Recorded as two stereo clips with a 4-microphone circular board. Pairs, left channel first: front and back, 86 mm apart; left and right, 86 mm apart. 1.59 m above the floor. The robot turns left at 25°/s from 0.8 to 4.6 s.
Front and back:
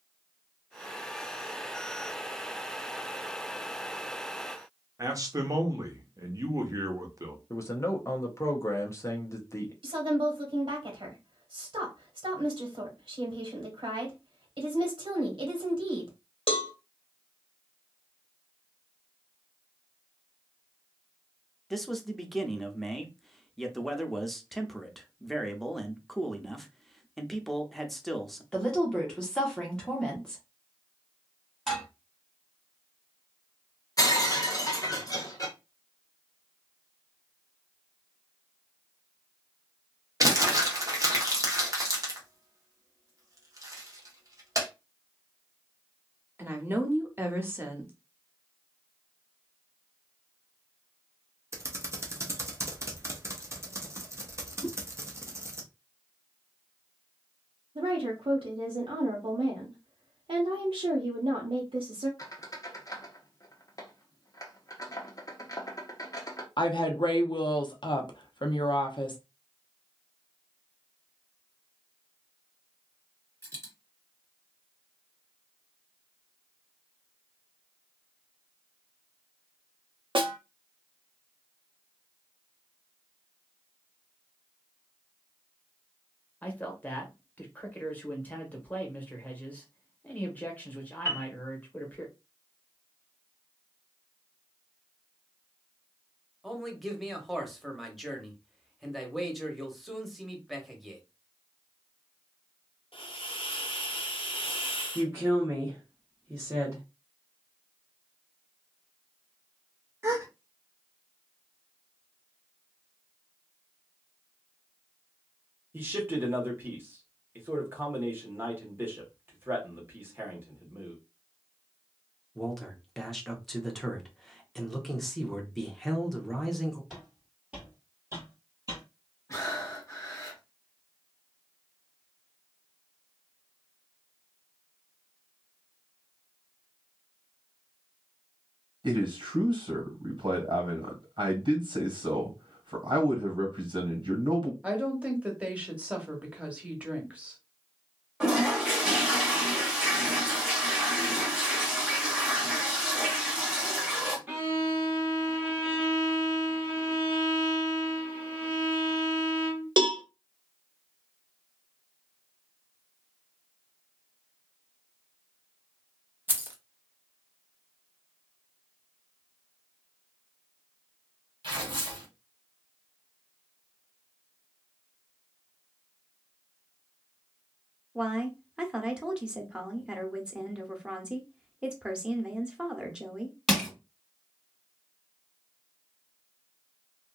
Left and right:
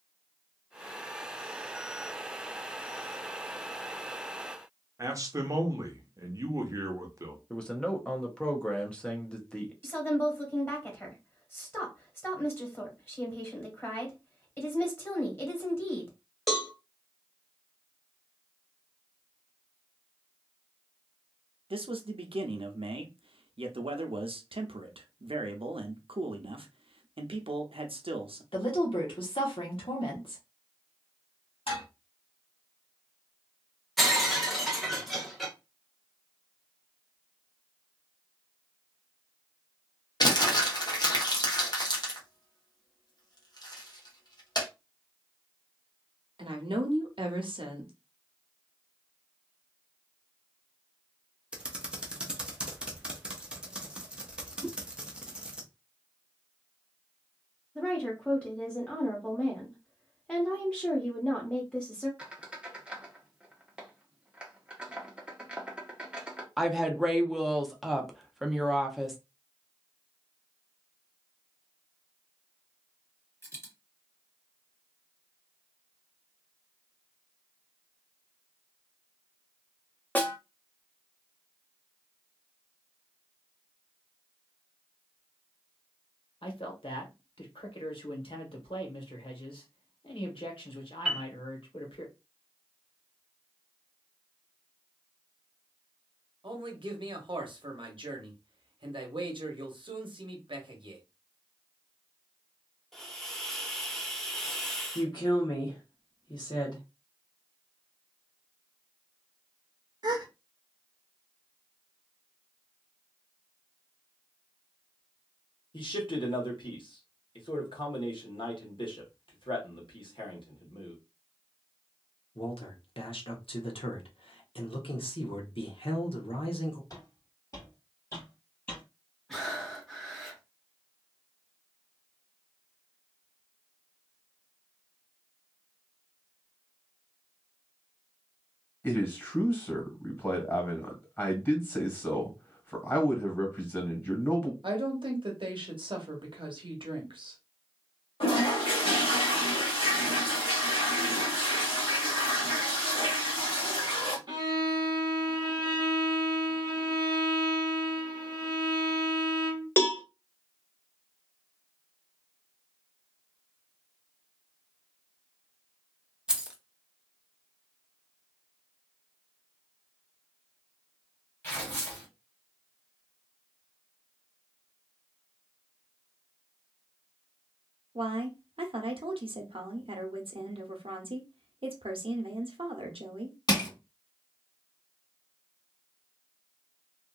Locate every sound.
5.0 s a man speaking: 135° right, 0.7 m
7.5 s a man speaking: 20° left, 0.6 m
9.8 s a woman speaking: 155° left, 1.5 m
16.5 s a cowbell: straight ahead, 1.0 m
21.7 s a man speaking: 85° right, 0.6 m
28.5 s a woman speaking: 85° left, 1.0 m
31.7 s dishes clattering: 90° left, 2.0 m
34.0 s breaking glass: straight ahead, 0.8 m
40.2 s crumpling: 130° left, 0.9 m
46.4 s a woman speaking: 110° right, 0.8 m
51.5 s typing on a keyboard: 160° right, 0.6 m
54.6 s a whoosh: 20° right, 1.4 m
57.8 s a woman speaking: 170° left, 0.6 m
62.2 s a squeak: 15° right, 0.7 m
66.6 s a woman speaking: straight ahead, 0.6 m
73.4 s a dropped coin: 45° left, 1.9 m
80.2 s a snare drum: 160° left, 0.6 m
86.4 s a man speaking: 75° left, 1.2 m
91.0 s a piano: 175° right, 1.2 m
96.4 s a man speaking: 90° right, 0.9 m
102.9 s a hiss: 5° left, 0.7 m
105.0 s a woman speaking: 125° left, 0.9 m
110.0 s a gasp: 120° right, 0.8 m
115.7 s a man speaking: 115° left, 1.2 m
122.3 s a man speaking: 90° left, 0.9 m
126.9 s footsteps: 95° left, 2 m; by 128.8 s 155° left, 2.5 m
129.3 s breathing: 5° left, 1.2 m
138.8 s a man speaking: 155° left, 1.6 m
144.6 s a woman speaking: 105° right, 1.0 m
148.2 s a toilet flushing: 100° left, 1.3 m
154.3 s a violin: 115° right, 1.1 m
159.8 s a cowbell: 155° left, 0.6 m
166.3 s keys jangling: 155° right, 0.6 m
171.4 s tearing paper: 155° left, 1.6 m
177.9 s a woman speaking: 100° right, 0.8 m
183.5 s crushing: 90° left, 2.0 m